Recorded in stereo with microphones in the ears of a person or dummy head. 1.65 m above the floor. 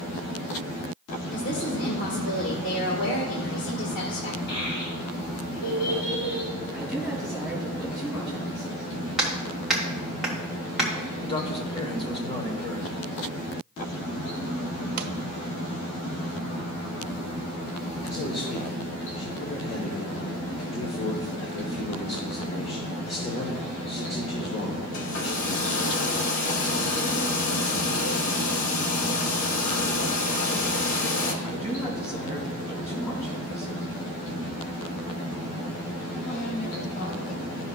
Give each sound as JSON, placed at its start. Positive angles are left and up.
{"t": 1.3, "sound": "a woman speaking", "side_deg": 70, "distance_m": 1.6}
{"t": 4.5, "sound": "a child speaking", "side_deg": 65, "distance_m": 3.5}
{"t": 6.7, "sound": "a man speaking", "side_deg": 0, "distance_m": 3.5}
{"t": 9.2, "sound": "hammering", "side_deg": 0, "distance_m": 1.6}
{"t": 11.2, "sound": "a man speaking", "side_deg": 35, "distance_m": 1.2}
{"t": 15.0, "sound": "a pop", "side_deg": -50, "distance_m": 0.6}
{"t": 18.0, "sound": "a man speaking", "side_deg": 35, "distance_m": 1.0}
{"t": 24.9, "sound": "a hair dryer", "side_deg": 75, "distance_m": 1.1}
{"t": 31.4, "sound": "a man speaking", "side_deg": 15, "distance_m": 3.0}
{"t": 36.2, "sound": "a woman speaking", "side_deg": 60, "distance_m": 1.9}